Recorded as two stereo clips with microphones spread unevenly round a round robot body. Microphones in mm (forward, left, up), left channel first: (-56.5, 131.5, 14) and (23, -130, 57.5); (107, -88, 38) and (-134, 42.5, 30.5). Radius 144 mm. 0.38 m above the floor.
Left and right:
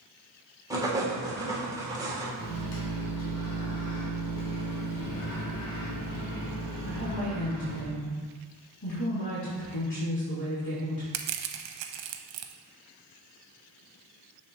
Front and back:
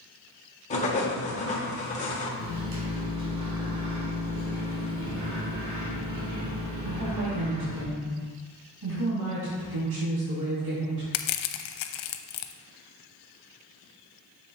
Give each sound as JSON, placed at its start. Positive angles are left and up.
{"t": 0.7, "sound": "writing", "azimuth_deg": 10, "distance_m": 1.4}
{"t": 2.4, "sound": "a microwave", "azimuth_deg": 130, "distance_m": 2.5}
{"t": 6.8, "sound": "a woman speaking", "azimuth_deg": 145, "distance_m": 3.0}
{"t": 11.1, "sound": "crushing", "azimuth_deg": -35, "distance_m": 0.5}